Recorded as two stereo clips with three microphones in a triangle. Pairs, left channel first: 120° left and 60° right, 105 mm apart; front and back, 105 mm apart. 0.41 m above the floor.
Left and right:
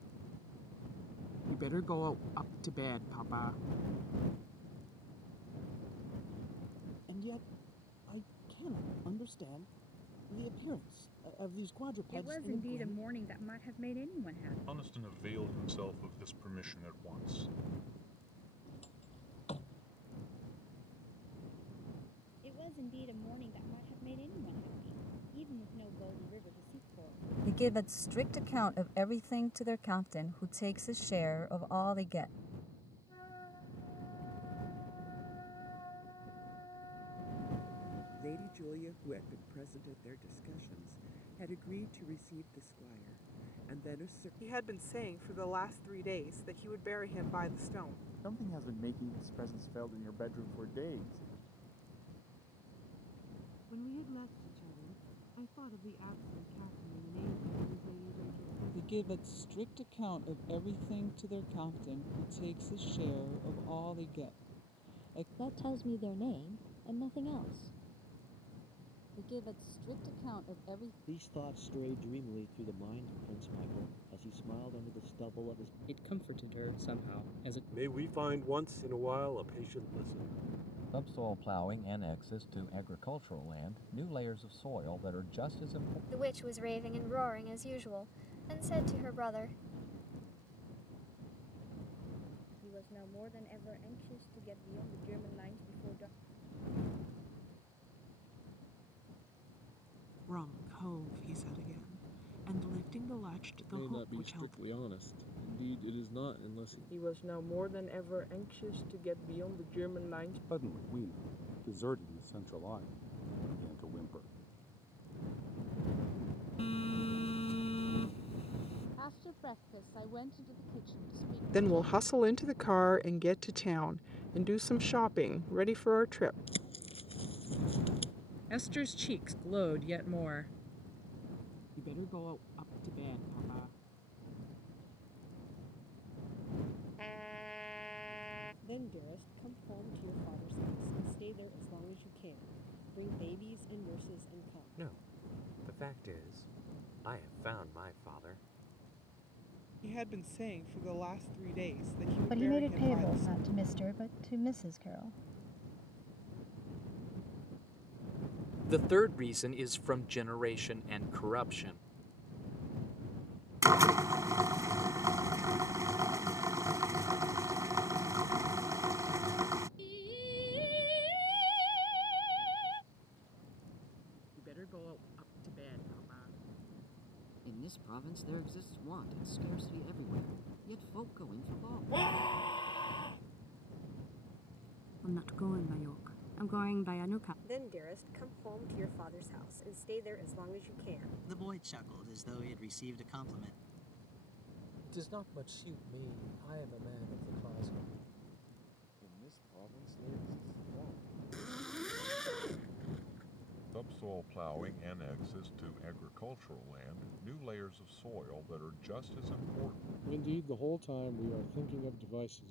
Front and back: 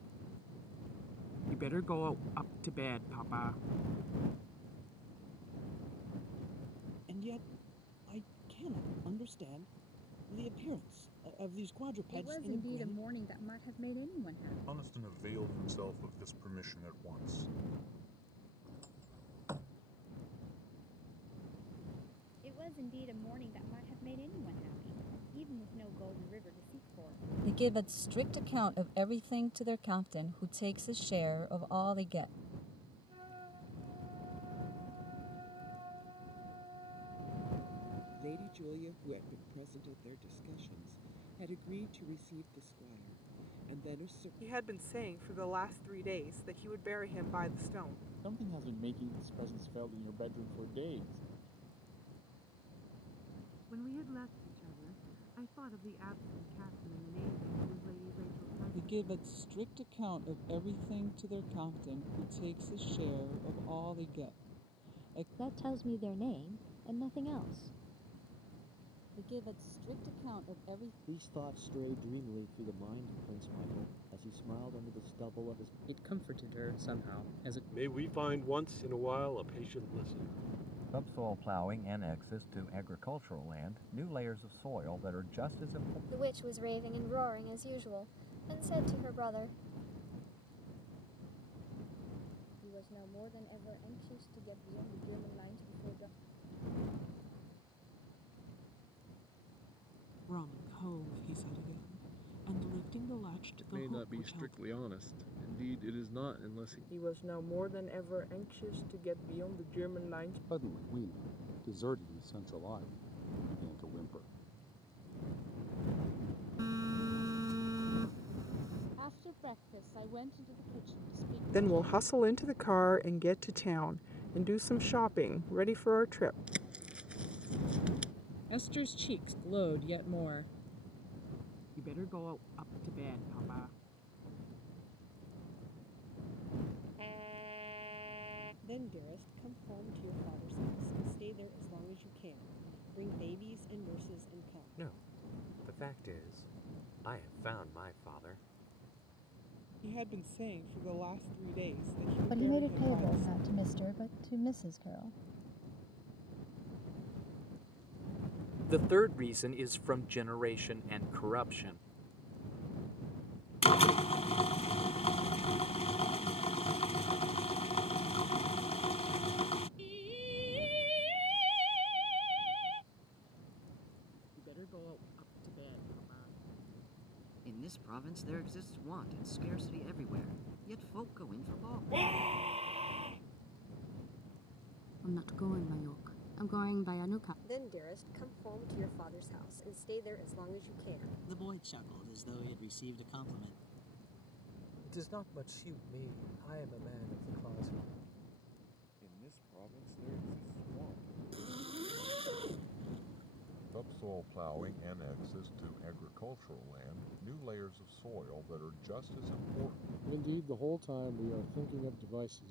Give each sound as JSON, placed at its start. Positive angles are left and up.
{"t": 1.5, "sound": "a woman speaking", "azimuth_deg": 70}
{"t": 7.1, "sound": "a man speaking", "azimuth_deg": 165}
{"t": 12.1, "sound": "a woman speaking", "azimuth_deg": 45}
{"t": 14.7, "sound": "a man speaking", "azimuth_deg": -135}
{"t": 18.6, "sound": "a sliding door", "azimuth_deg": 115}
{"t": 22.4, "sound": "a woman speaking", "azimuth_deg": 105}
{"t": 27.4, "sound": "a woman speaking", "azimuth_deg": 175}
{"t": 33.1, "sound": "a flute", "azimuth_deg": 160}
{"t": 38.2, "sound": "a woman speaking", "azimuth_deg": -175}
{"t": 44.4, "sound": "a woman speaking", "azimuth_deg": 140}
{"t": 48.2, "sound": "a man speaking", "azimuth_deg": -175}
{"t": 53.7, "sound": "a woman speaking", "azimuth_deg": 105}
{"t": 58.7, "sound": "a woman speaking", "azimuth_deg": 150}
{"t": 65.4, "sound": "a woman speaking", "azimuth_deg": 85}
{"t": 69.2, "sound": "a woman speaking", "azimuth_deg": 160}
{"t": 71.1, "sound": "a man speaking", "azimuth_deg": 135}
{"t": 75.9, "sound": "a man speaking", "azimuth_deg": 135}
{"t": 77.7, "sound": "a man speaking", "azimuth_deg": -60}
{"t": 80.9, "sound": "a man speaking", "azimuth_deg": 115}
{"t": 86.1, "sound": "a woman speaking", "azimuth_deg": -150}
{"t": 92.6, "sound": "a woman speaking", "azimuth_deg": 45}
{"t": 100.3, "sound": "a woman speaking", "azimuth_deg": 30}
{"t": 103.6, "sound": "a man speaking", "azimuth_deg": 100}
{"t": 106.9, "sound": "a woman speaking", "azimuth_deg": 55}
{"t": 110.5, "sound": "a man speaking", "azimuth_deg": 50}
{"t": 116.6, "sound": "a phone buzzing", "azimuth_deg": 125}
{"t": 119.0, "sound": "a woman speaking", "azimuth_deg": 160}
{"t": 121.5, "sound": "a woman speaking", "azimuth_deg": 40}
{"t": 126.5, "sound": "a bird", "azimuth_deg": 100}
{"t": 128.5, "sound": "a woman speaking", "azimuth_deg": 25}
{"t": 131.8, "sound": "a woman speaking", "azimuth_deg": 105}
{"t": 137.0, "sound": "a trumpet", "azimuth_deg": -155}
{"t": 138.6, "sound": "a woman speaking", "azimuth_deg": 155}
{"t": 144.8, "sound": "a man speaking", "azimuth_deg": -35}
{"t": 149.8, "sound": "a woman speaking", "azimuth_deg": -150}
{"t": 152.3, "sound": "a woman speaking", "azimuth_deg": 40}
{"t": 158.7, "sound": "a man speaking", "azimuth_deg": -145}
{"t": 163.6, "sound": "a drill", "azimuth_deg": 0}
{"t": 169.8, "sound": "singing", "azimuth_deg": 165}
{"t": 174.4, "sound": "a woman speaking", "azimuth_deg": 35}
{"t": 177.4, "sound": "a man speaking", "azimuth_deg": 85}
{"t": 181.9, "sound": "a scream", "azimuth_deg": 165}
{"t": 185.0, "sound": "a woman speaking", "azimuth_deg": 50}
{"t": 187.4, "sound": "a woman speaking", "azimuth_deg": -5}
{"t": 191.3, "sound": "a man speaking", "azimuth_deg": 25}
{"t": 194.8, "sound": "a man speaking", "azimuth_deg": -45}
{"t": 199.0, "sound": "a man speaking", "azimuth_deg": 65}
{"t": 201.3, "sound": "a zipper", "azimuth_deg": -155}
{"t": 203.7, "sound": "a man speaking", "azimuth_deg": -145}
{"t": 210.1, "sound": "a man speaking", "azimuth_deg": 130}